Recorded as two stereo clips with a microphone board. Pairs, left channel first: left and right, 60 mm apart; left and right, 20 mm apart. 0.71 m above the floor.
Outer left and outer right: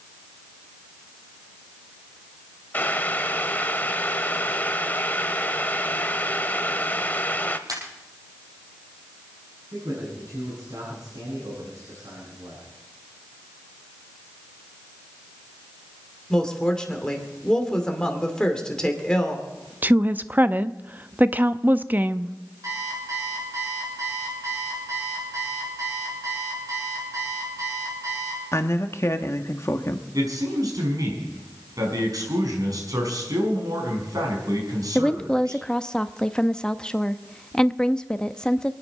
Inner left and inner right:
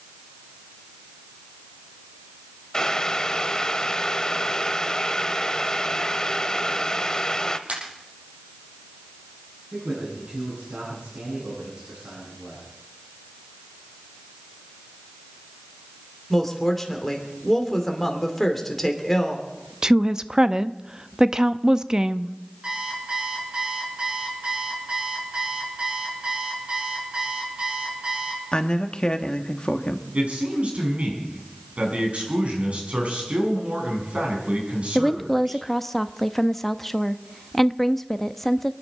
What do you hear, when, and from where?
2.7 s boiling: 30° left (ahead or behind), 0.8 m
7.7 s a pop: 85° right, 6 m
9.7 s a man speaking: 70° right (ahead or behind), 7.5 m
16.3 s a woman speaking: 10° left (ahead or behind), 2.5 m
19.8 s a woman speaking: 30° right (ahead or behind), 0.5 m
22.6 s an alarm clock: 60° right (ahead or behind), 6.5 m
28.5 s a man speaking: 50° left (ahead or behind), 1.2 m
30.1 s a man speaking: 80° right, 5 m
35.0 s a woman speaking: 15° left (ahead or behind), 0.6 m